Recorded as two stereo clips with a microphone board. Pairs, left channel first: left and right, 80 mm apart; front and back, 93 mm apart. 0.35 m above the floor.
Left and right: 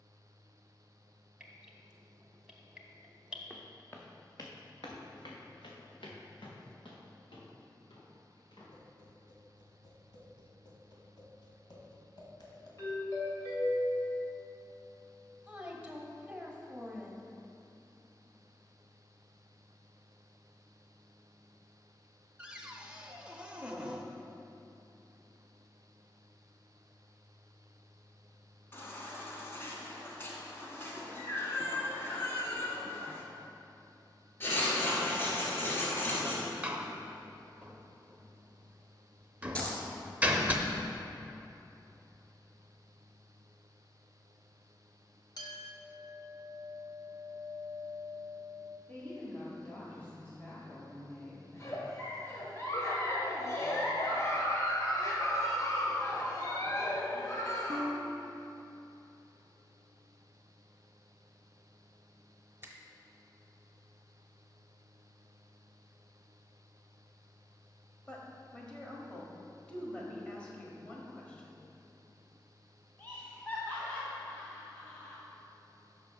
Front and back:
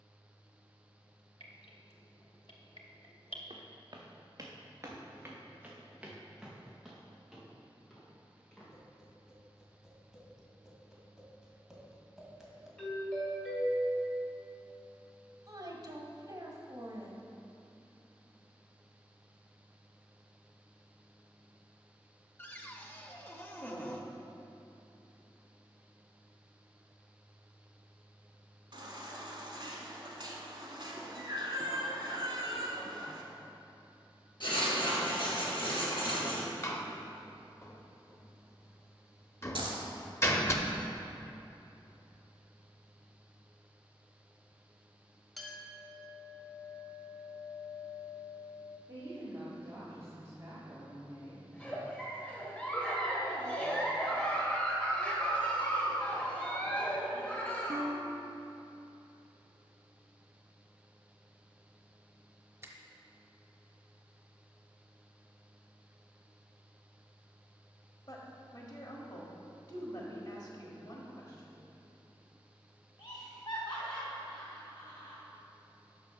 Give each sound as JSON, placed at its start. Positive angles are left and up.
{"t": 1.4, "sound": "dripping", "azimuth_deg": -10, "distance_m": 0.9}
{"t": 3.5, "sound": "footsteps", "azimuth_deg": 160, "distance_m": 1.6}
{"t": 8.7, "sound": "tapping", "azimuth_deg": 95, "distance_m": 1.9}
{"t": 12.8, "sound": "a doorbell", "azimuth_deg": 70, "distance_m": 2.5}
{"t": 15.5, "sound": "a woman speaking", "azimuth_deg": -165, "distance_m": 1.3}
{"t": 22.4, "sound": "a cupboard door", "azimuth_deg": -30, "distance_m": 0.7}
{"t": 28.7, "sound": "a baby crying", "azimuth_deg": 150, "distance_m": 1.3}
{"t": 34.4, "sound": "writing", "azimuth_deg": 30, "distance_m": 2.5}
{"t": 36.6, "sound": "a door slam", "azimuth_deg": -30, "distance_m": 0.7}
{"t": 39.5, "sound": "a dropped coin", "azimuth_deg": 165, "distance_m": 1.1}
{"t": 45.4, "sound": "a clink", "azimuth_deg": 90, "distance_m": 1.2}
{"t": 48.9, "sound": "a woman speaking", "azimuth_deg": 145, "distance_m": 1.6}
{"t": 51.5, "sound": "a giggle", "azimuth_deg": 70, "distance_m": 1.4}
{"t": 57.7, "sound": "a guitar", "azimuth_deg": -125, "distance_m": 0.6}
{"t": 62.6, "sound": "a finger snap", "azimuth_deg": -135, "distance_m": 0.8}
{"t": 68.1, "sound": "a woman speaking", "azimuth_deg": 20, "distance_m": 1.5}
{"t": 73.0, "sound": "laughter", "azimuth_deg": 25, "distance_m": 2.5}